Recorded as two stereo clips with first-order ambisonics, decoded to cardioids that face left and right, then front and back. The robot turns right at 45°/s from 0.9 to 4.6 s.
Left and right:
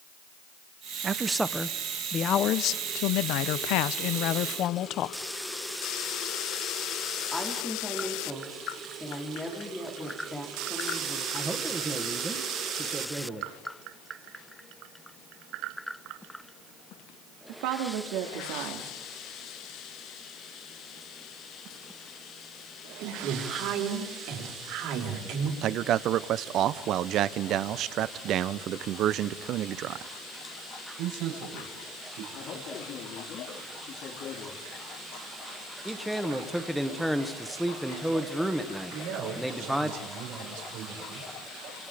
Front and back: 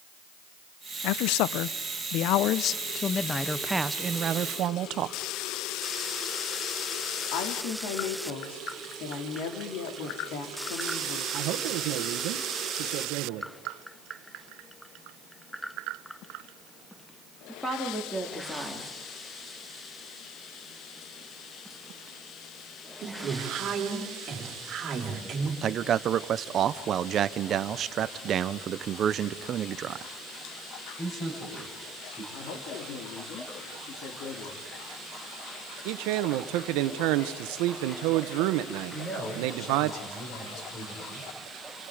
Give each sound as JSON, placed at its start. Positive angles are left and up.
{"t": 1.0, "sound": "a man speaking", "azimuth_deg": -25, "distance_m": 0.6}
{"t": 7.3, "sound": "a woman speaking", "azimuth_deg": 5, "distance_m": 3.0}
{"t": 11.3, "sound": "a man speaking", "azimuth_deg": -165, "distance_m": 1.3}
{"t": 17.5, "sound": "a woman speaking", "azimuth_deg": -85, "distance_m": 3.0}
{"t": 23.0, "sound": "a woman speaking", "azimuth_deg": -115, "distance_m": 4.0}
{"t": 25.6, "sound": "a man speaking", "azimuth_deg": -130, "distance_m": 0.6}
{"t": 31.0, "sound": "a man speaking", "azimuth_deg": -75, "distance_m": 9.0}
{"t": 32.3, "sound": "a man speaking", "azimuth_deg": 45, "distance_m": 2.5}
{"t": 35.9, "sound": "a man speaking", "azimuth_deg": -175, "distance_m": 1.1}
{"t": 38.9, "sound": "a man speaking", "azimuth_deg": -65, "distance_m": 6.0}